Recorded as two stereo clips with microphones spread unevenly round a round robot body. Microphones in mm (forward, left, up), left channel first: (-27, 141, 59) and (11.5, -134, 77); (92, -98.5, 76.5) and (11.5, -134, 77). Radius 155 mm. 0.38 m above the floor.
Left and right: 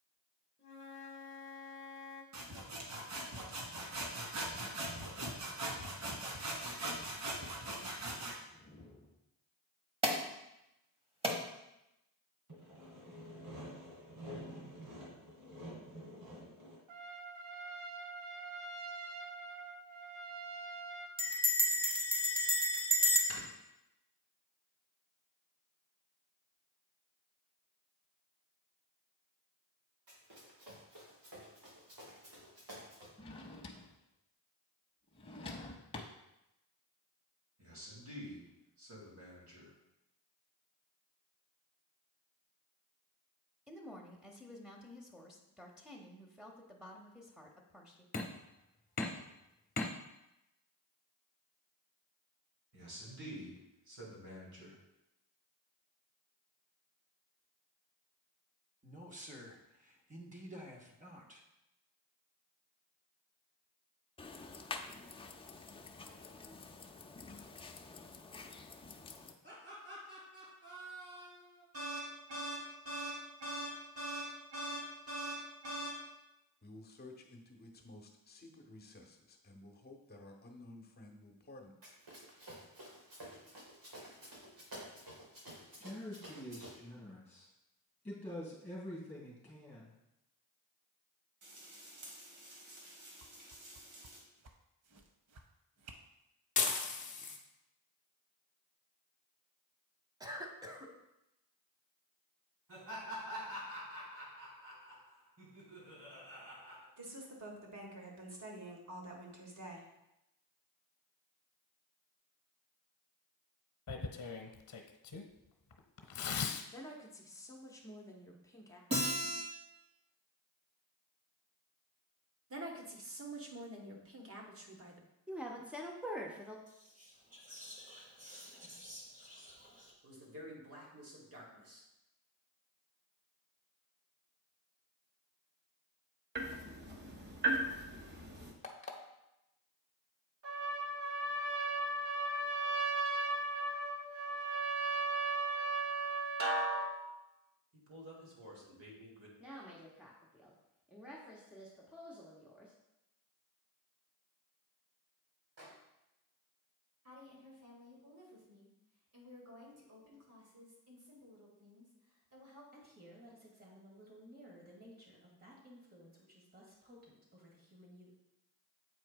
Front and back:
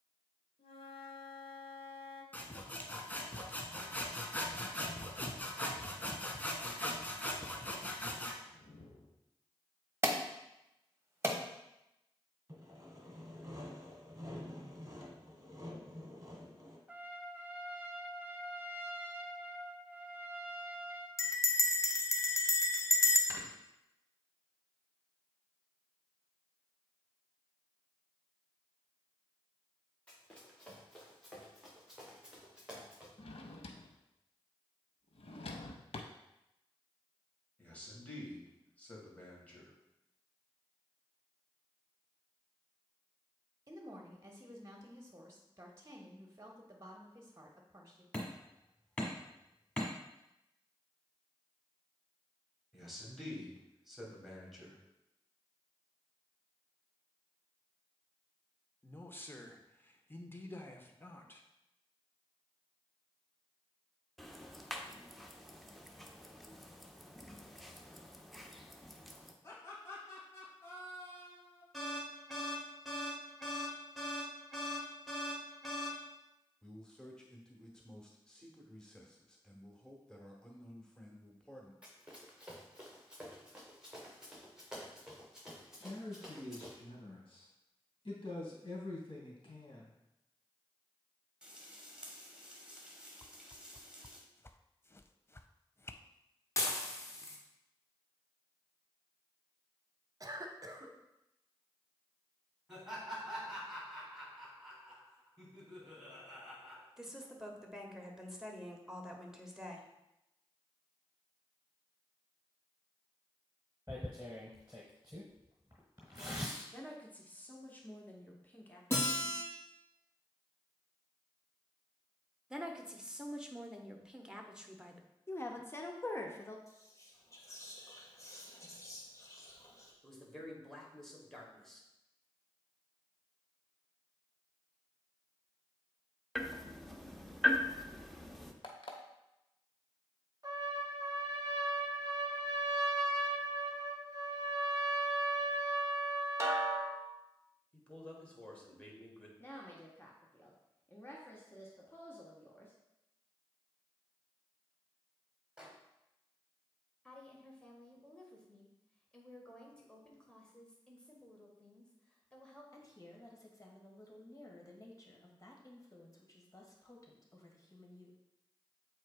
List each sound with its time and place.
0.6 s a flute: 30° left, 0.8 m
2.3 s sawing: 50° right, 1.4 m
8.5 s a whoosh: 30° left, 0.6 m
10.0 s an alarm: 140° right, 1.2 m
12.5 s sawing: 100° right, 1.9 m
16.9 s a trumpet: 80° right, 1.0 m
21.2 s a bell: 15° right, 0.9 m
23.3 s snoring: 110° right, 1.6 m
30.1 s running footsteps: 55° right, 3.5 m; by 33.1 s 80° right, 4.5 m
33.2 s a drawer: 25° left, 0.5 m
37.6 s a man speaking: 50° right, 3 m
43.7 s a woman speaking: 170° right, 0.9 m
48.1 s hammering: 95° left, 1.3 m
52.7 s a man speaking: 70° right, 3 m
58.8 s a man speaking: 30° right, 1.2 m
64.2 s ticking: 110° left, 0.6 m
69.4 s laughter: 30° right, 3.5 m
71.7 s an alarm: 65° right, 2 m
76.6 s a man speaking: 100° left, 1.0 m
81.8 s running footsteps: 80° right, 2.5 m; by 86.8 s 70° right, 5.5 m
85.8 s a man speaking: 15° left, 3 m
91.4 s frying: 75° right, 2 m
93.2 s a whoosh: 45° right, 0.5 m
96.6 s dishes clattering: 55° left, 0.9 m
100.2 s a cough: 155° right, 0.9 m
102.7 s laughter: 70° right, 3.5 m
107.0 s a woman speaking: 70° right, 1.6 m
113.9 s tearing paper: 125° left, 0.8 m
116.7 s a woman speaking: 50° left, 1.1 m
118.9 s a guitar: 35° right, 3.5 m
122.5 s a woman speaking: 75° right, 1.2 m
125.3 s a woman speaking: 5° left, 0.8 m
126.7 s whispering: 25° right, 2 m
130.0 s a man speaking: 60° right, 2.5 m
136.3 s ticking: 65° right, 1.0 m
138.6 s an alarm clock: 35° left, 0.8 m
140.4 s a trumpet: 115° right, 1.5 m
146.4 s a snare drum: 105° right, 1.4 m
147.7 s a man speaking: 50° right, 1.9 m
149.4 s a woman speaking: 10° left, 1.2 m
155.6 s a microwave: 75° right, 2.5 m
157.1 s a woman speaking: 55° right, 1.8 m
162.7 s a woman speaking: 25° right, 1.9 m